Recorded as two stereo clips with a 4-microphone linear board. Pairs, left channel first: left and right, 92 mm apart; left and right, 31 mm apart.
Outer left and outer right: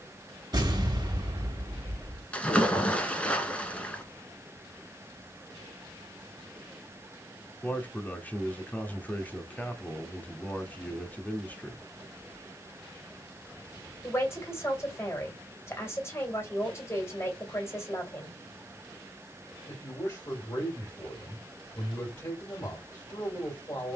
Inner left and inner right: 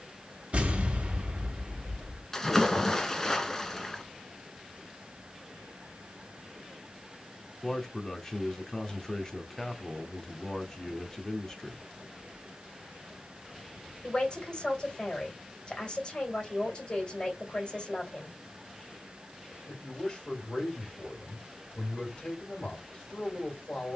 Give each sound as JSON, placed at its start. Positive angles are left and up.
{"t": 0.5, "sound": "an explosion", "side_deg": -45, "distance_m": 1.7}
{"t": 2.3, "sound": "a splash", "side_deg": 15, "distance_m": 1.0}
{"t": 7.6, "sound": "a man speaking", "side_deg": 20, "distance_m": 1.0}
{"t": 14.0, "sound": "a man speaking", "side_deg": 30, "distance_m": 2.5}
{"t": 19.7, "sound": "a man speaking", "side_deg": 35, "distance_m": 2.0}